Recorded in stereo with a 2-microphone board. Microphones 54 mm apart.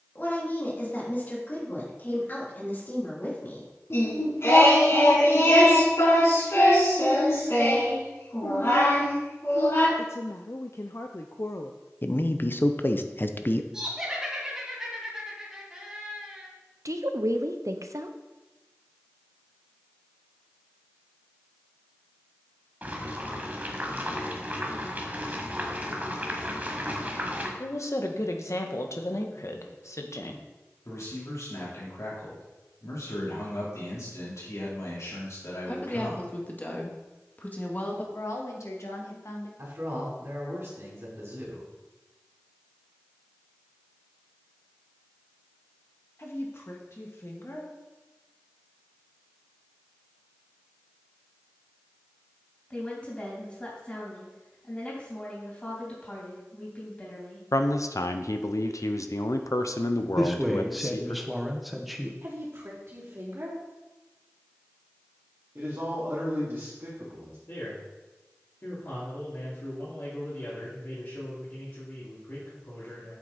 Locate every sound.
0.1 s a woman speaking: 40° left (ahead or behind), 3 m
3.9 s singing: 55° left (ahead or behind), 2.5 m
10.0 s a woman speaking: 55° left (ahead or behind), 0.5 m
12.0 s a man speaking: 40° left (ahead or behind), 0.7 m
13.7 s laughter: 10° right (ahead or behind), 2 m
16.9 s a woman speaking: 85° right, 0.8 m
22.8 s boiling: 30° right (ahead or behind), 1.6 m
27.6 s a woman speaking: 65° left (ahead or behind), 1.2 m
30.9 s a man speaking: 70° left (ahead or behind), 4 m
35.7 s a woman speaking: 30° left (ahead or behind), 1.7 m
38.1 s a woman speaking: 70° left (ahead or behind), 1.8 m
39.6 s a man speaking: 55° right (ahead or behind), 4 m
46.2 s a woman speaking: 55° left (ahead or behind), 2.0 m
52.7 s a woman speaking: 25° left (ahead or behind), 3 m
57.5 s a man speaking: 80° left, 0.7 m
60.2 s a man speaking: centre (ahead or behind), 1.2 m
62.2 s a woman speaking: 50° right (ahead or behind), 3.5 m
65.5 s a man speaking: 35° right (ahead or behind), 3 m
67.5 s a man speaking: 55° left (ahead or behind), 3 m